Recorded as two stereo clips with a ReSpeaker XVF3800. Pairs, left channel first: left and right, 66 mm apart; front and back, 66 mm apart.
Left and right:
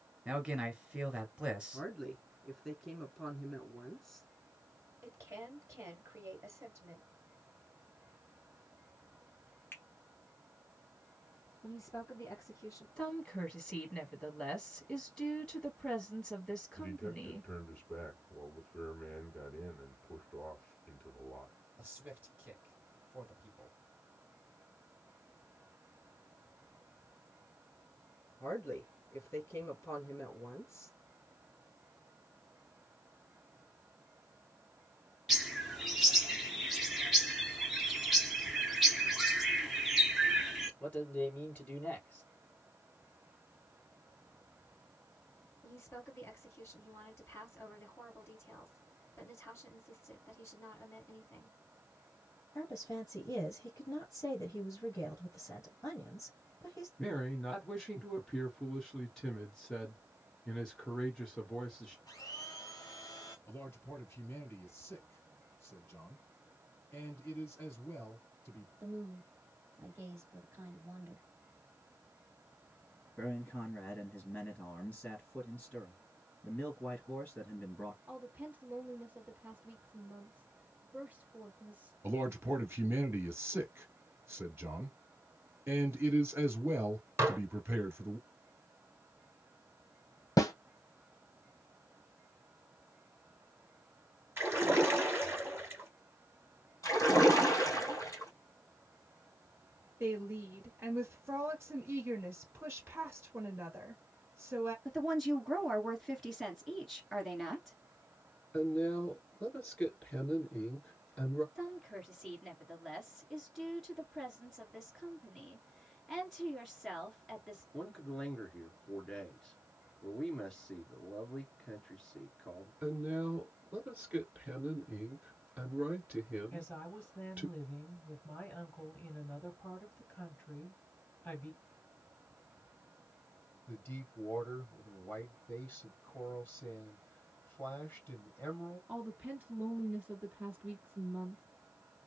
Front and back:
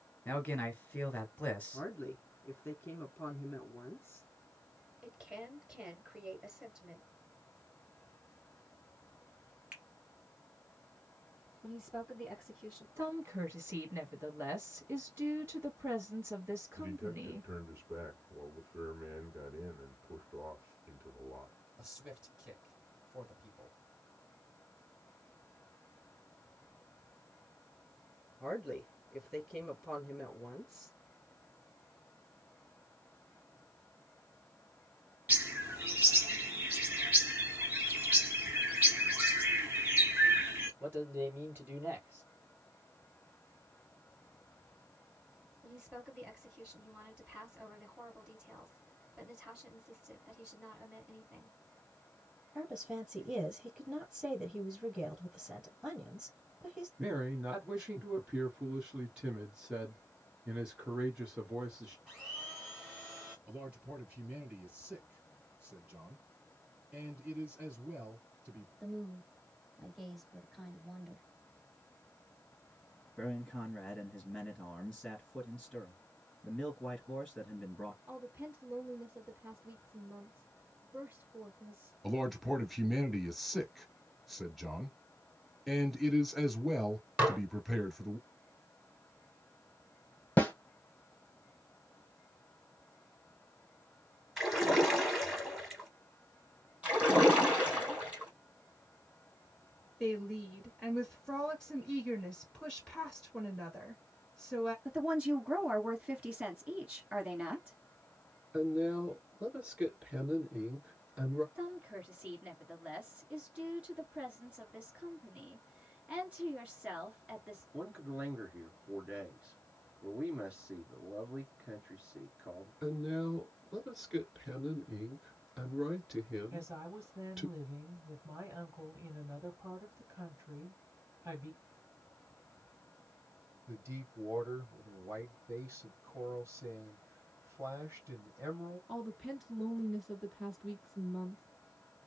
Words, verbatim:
Now again, I feel that bliss. Hardly. If they came upon him at once. It can, can create a sentiment. When he spoke of the execution. Some courtesy, nevertheless, is due to the presence of this company. He turned his back while the fair man got in and pushed off into the lot. A swift kick for the people. Hardly, if they came upon him at once. What did they mean to do next? When he spoke of the execution, he wanted to pass over the horrible details, but Natasha insisted that he should not omit anything. Sharp as fancy is, he could not say that he was regaled with the scent of onions, but he's... Mary, not wishing to appear foolishly timid, said, in as courageous a voice as... A large part of humanity is sick, said John, and it is as well to be... The moon. I gazed with a kind of wonder. Baron Conrad and his men-at-arms sat foot in stirrup. The milk-white horse that had been brought... All the pent loneliness of the past weeks and months burst forth in this... A large part of humanity is sick, said John, and it is as well to be prepared for the... They lead, and with frolicsome eagerness push past one another, so at... But the ones you grow are worth fifty cents each, are they not? And now, let us get pen and ink and... Some courtesy, nevertheless, is due to the presence of this company, and to yourself at this... One could linger here four days, for we must see the lovely country seat called... And now, let us get pen and ink and write to him. As I was then to... living with my uncle in another part of the country, I be... The deep water with a white base of coral sand flashed in emerald. All the pent loneliness of the past weeks and months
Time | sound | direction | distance
0.2 | a man speaking | 30° right | 1.2 m
1.7 | a woman speaking | 5° left | 1.3 m
5.0 | a woman speaking | 110° right | 1.4 m
9.7 | a finger snap | 115° left | 1.1 m
11.6 | a woman speaking | 100° left | 1.7 m
13.0 | a woman speaking | 160° left | 1.9 m
16.8 | a man speaking | 150° left | 2 m
21.8 | a man speaking | 120° right | 1.9 m
28.4 | a woman speaking | 100° left | 2 m
35.3 | a bird | 175° right | 1.1 m
40.8 | a man speaking | 145° left | 1.8 m
45.6 | a woman speaking | 110° left | 2 m
52.5 | a woman speaking | 105° left | 1.9 m
57.0 | a man speaking | 145° left | 1.1 m
62.1 | a blender | 100° left | 1.3 m
63.5 | a man speaking | 120° left | 2.0 m
68.8 | a woman speaking | 95° right | 1.3 m
73.2 | a man speaking | 80° left | 1.6 m
78.1 | a woman speaking | 140° right | 1.3 m
82.0 | a man speaking | 95° right | 1.3 m
87.2 | dishes clattering | 125° right | 1.4 m
90.4 | a snare drum | 65° left | 0.7 m
94.4 | a splash | 100° right | 1.8 m
96.8 | a splash | 110° left | 1.7 m
100.0 | a woman speaking | 80° right | 1.4 m
104.8 | a woman speaking | 170° left | 1.1 m
108.5 | a woman speaking | 140° left | 1.6 m
111.5 | a woman speaking | 175° left | 1.3 m
117.7 | a man speaking | 155° left | 1.3 m
122.8 | a woman speaking | 105° right | 1.6 m
126.5 | a woman speaking | 140° left | 2.5 m
133.7 | a man speaking | 140° left | 2.0 m
138.9 | a woman speaking | 100° right | 1.1 m